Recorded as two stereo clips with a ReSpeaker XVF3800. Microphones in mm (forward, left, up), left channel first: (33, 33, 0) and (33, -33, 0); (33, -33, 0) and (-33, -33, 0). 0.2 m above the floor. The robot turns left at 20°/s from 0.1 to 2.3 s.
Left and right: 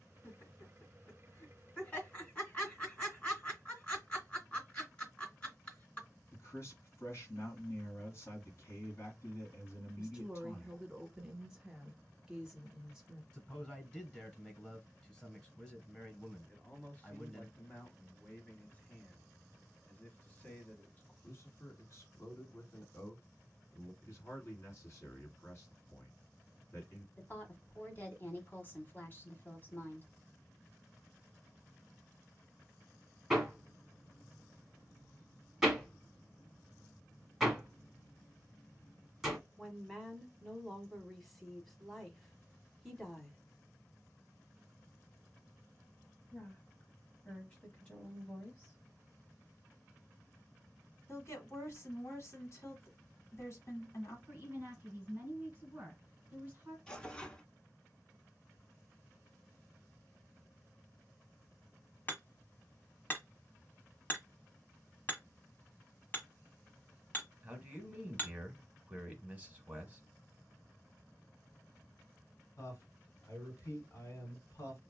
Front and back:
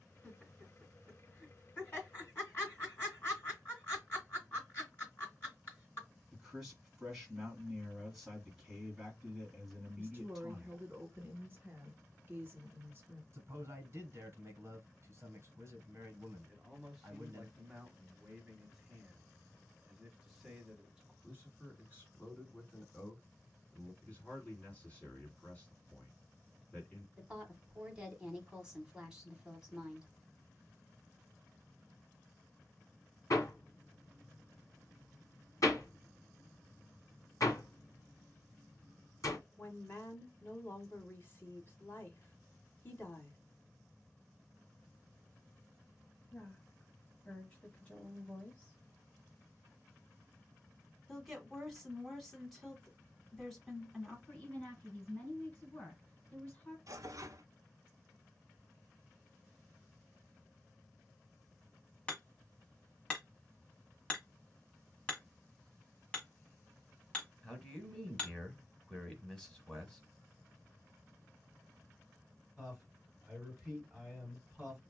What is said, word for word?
The crisp, fresh mountain air outside the cave acted as an immediate Mister Lorry tonic. held it open in his hand, gazing in his direction. Suppose I did dare to make love to some exquisite married woman. It almost I seemed like the mountain waving its hand, as if to say that it... Lucifer exploded with an oath, and it is hardly necessary to press the point that in... The thought of poor dead Annie Coulson flashed into Philip's mind. When man no longer receives life, he died. Ra, urged the cajoling voice. He'll get worse and worse until th- there's been enough. Or even after these many weeks of work, there was hard... How do you mean, dear? Queried Missus West. Puff. I repeat, I am Puff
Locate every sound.
0.2 s laughter: 80° left, 2 m; by 6.1 s 35° left, 2 m
6.3 s a man speaking: 95° left, 1.7 m
10.0 s a woman speaking: 160° right, 1.2 m
13.3 s a man speaking: 165° left, 1.4 m
16.5 s a man speaking: 110° left, 1.0 m
21.2 s a man speaking: 50° left, 1.9 m
24.0 s a man speaking: 60° left, 1.9 m
27.2 s a woman speaking: 110° left, 1.3 m
33.3 s hammering: 5° right, 1.3 m
39.6 s a woman speaking: 5° left, 1.1 m
46.3 s a woman speaking: 45° left, 1.2 m
51.1 s a woman speaking: 90° left, 1.3 m
54.3 s a woman speaking: 45° right, 1.7 m
56.9 s tearing paper: 165° left, 0.6 m
62.1 s hammering: 60° left, 1.2 m
67.4 s a man speaking: 65° right, 1.0 m
72.6 s a man speaking: 85° left, 2 m